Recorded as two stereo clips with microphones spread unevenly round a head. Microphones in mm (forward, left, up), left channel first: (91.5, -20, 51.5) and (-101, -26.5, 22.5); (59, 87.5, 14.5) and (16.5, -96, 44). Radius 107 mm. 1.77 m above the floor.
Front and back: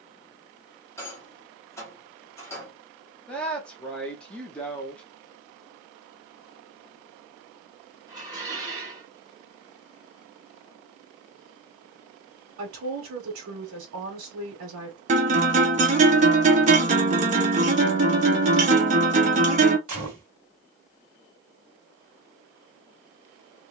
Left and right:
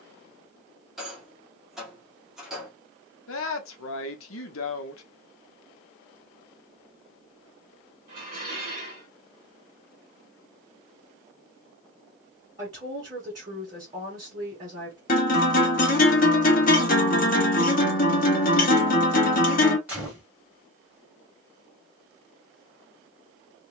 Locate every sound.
1.0 s a rattle: 35° right, 0.9 m
3.3 s a woman speaking: 80° left, 0.8 m
8.1 s dishes clattering: 105° right, 1.3 m
12.6 s a woman speaking: 175° right, 1.3 m
15.1 s a guitar: 125° left, 0.7 m
19.9 s a gunshot: 155° right, 1.7 m